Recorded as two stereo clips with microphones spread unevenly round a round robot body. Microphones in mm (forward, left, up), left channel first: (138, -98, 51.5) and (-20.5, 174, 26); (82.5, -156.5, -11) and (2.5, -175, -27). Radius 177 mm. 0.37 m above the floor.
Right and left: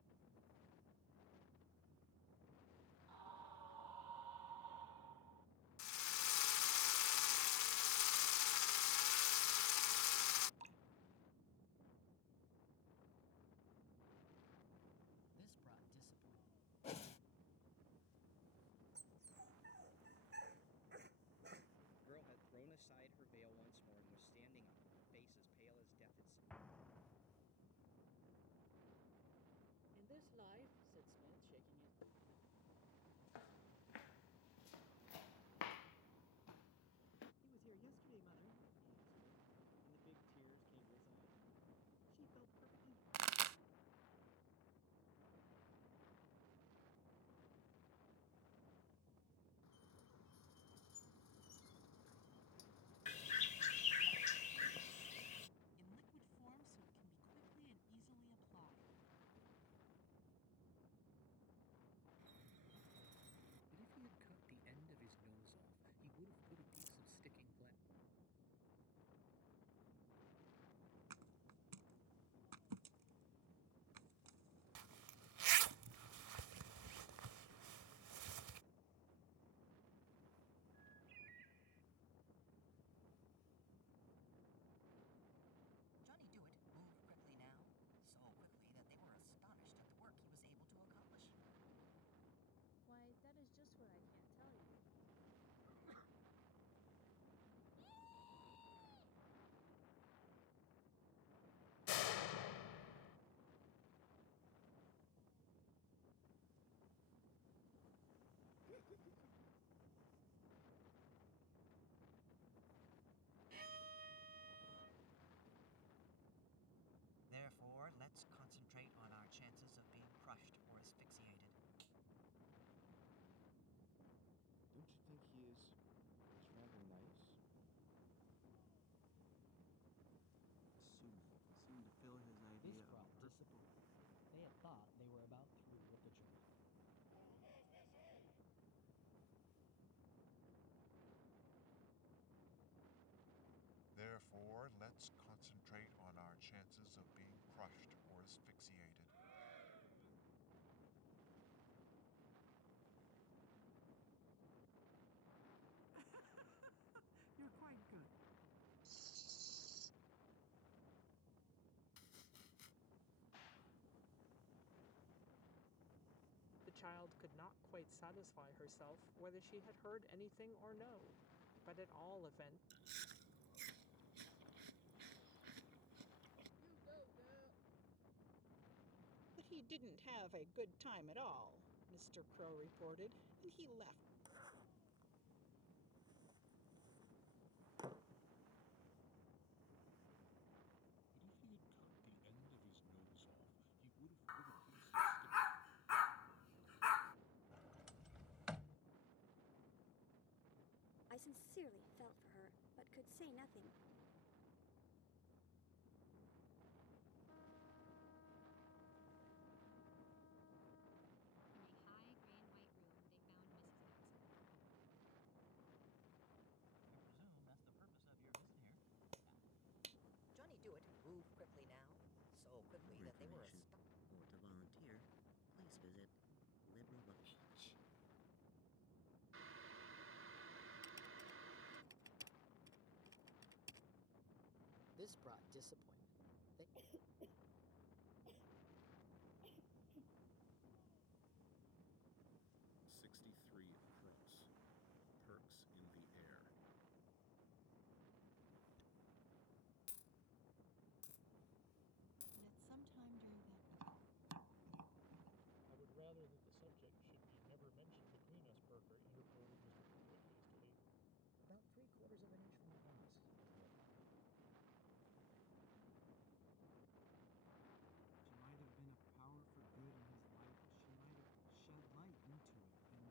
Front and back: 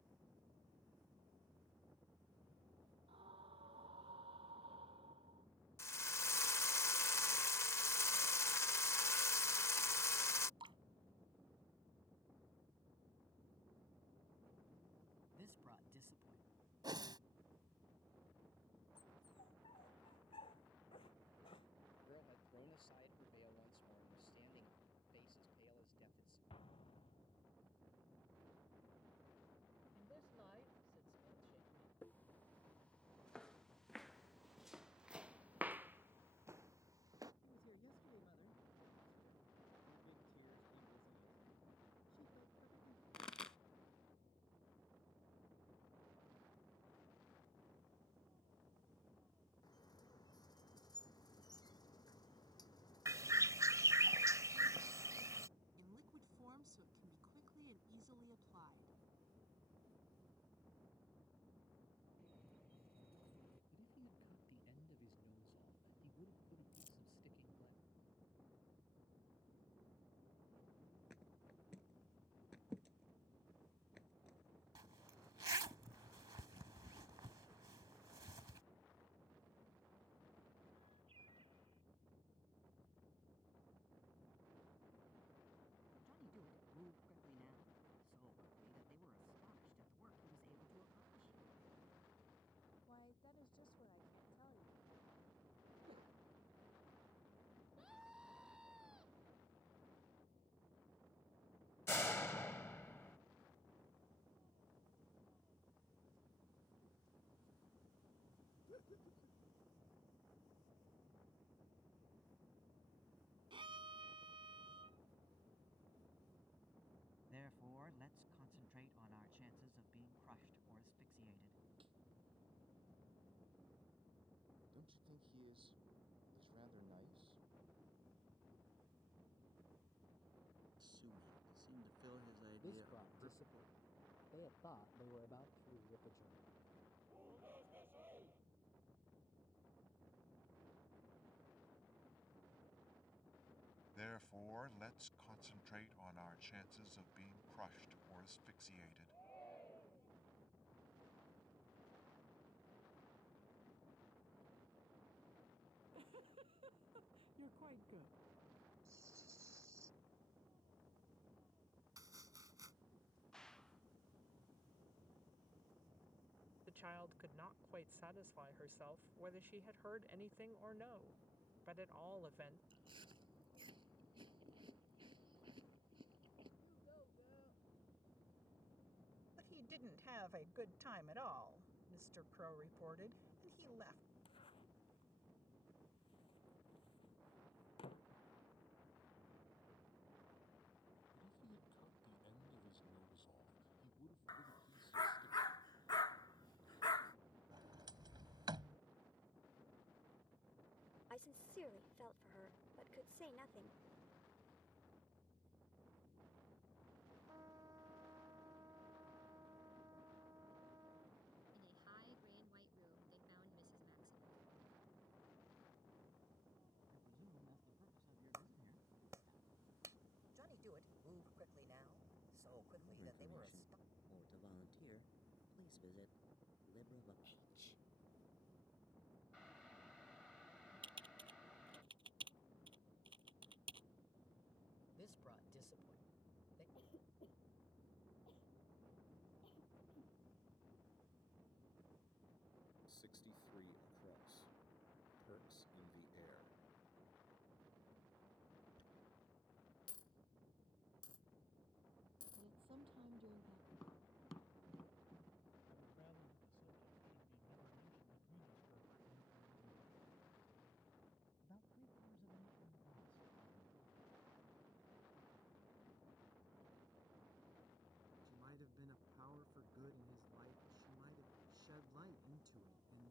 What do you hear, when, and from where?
3.1 s a scream: 150° left; by 5.5 s 140° left
5.8 s a drill: 50° right
10.6 s dripping: 170° right
15.3 s a man speaking: 110° right
16.8 s a whoosh: 135° right
18.9 s a dog barking: 60° left
22.0 s a man speaking: 10° left
26.5 s an explosion: 25° left
29.9 s a man speaking: 110° left
32.0 s footsteps: 55° right; by 37.3 s 120° right
37.4 s a man speaking: 10° left
43.1 s a pop: 75° left
49.6 s a squeak: 25° right
53.0 s a bird: 130° right
55.8 s a woman speaking: 130° right
62.2 s a squeak: 100° left
63.7 s a man speaking: 55° left
66.7 s crumpling: 25° left
71.1 s a thud: 105° left
74.8 s a zipper: 155° left
80.7 s a bird: 155° left
86.0 s a man speaking: 110° left
92.9 s a woman speaking: straight ahead
95.6 s a sneeze: 160° left
97.8 s a scream: 85° right
101.9 s a door slam: 55° right
108.7 s laughter: 5° left
113.5 s a violin: 175° right
117.3 s a man speaking: 115° left
121.8 s a snare drum: 145° left
124.7 s a man speaking: 170° right
130.8 s a man speaking: 140° right
132.6 s a man speaking: 35° right
137.1 s a shout: 100° right
143.9 s a man speaking: 70° right
149.1 s a shout: 95° left
155.6 s a giggle: 170° left
158.8 s a rattle: 150° left
162.0 s chopping: 120° right
163.3 s a gunshot: 70° right
166.7 s a woman speaking: 140° right
172.7 s chewing: 140° left
176.6 s a child speaking: 60° left
179.4 s a woman speaking: 175° left
184.2 s a zipper: 45° left
191.1 s a man speaking: 10° right
194.3 s a dog barking: 20° right
197.5 s a sliding door: 155° right
201.1 s a woman speaking: 65° right
207.3 s a trumpet: 120° right
211.5 s a woman speaking: 135° right
216.9 s a man speaking: 145° left
218.3 s a clap: 175° left
220.3 s a man speaking: 155° right
222.8 s a man speaking: 10° right
227.2 s whispering: 40° right
229.3 s boiling: 95° left
230.8 s typing on a keyboard: 160° right
234.9 s a man speaking: 65° left
236.8 s a cough: 50° left
242.9 s a man speaking: 20° right
248.8 s a dropped coin: straight ahead
252.3 s a woman speaking: 160° left
253.7 s tapping: 90° left
255.7 s a man speaking: 55° left
261.4 s a man speaking: 70° left
268.2 s a man speaking: 135° right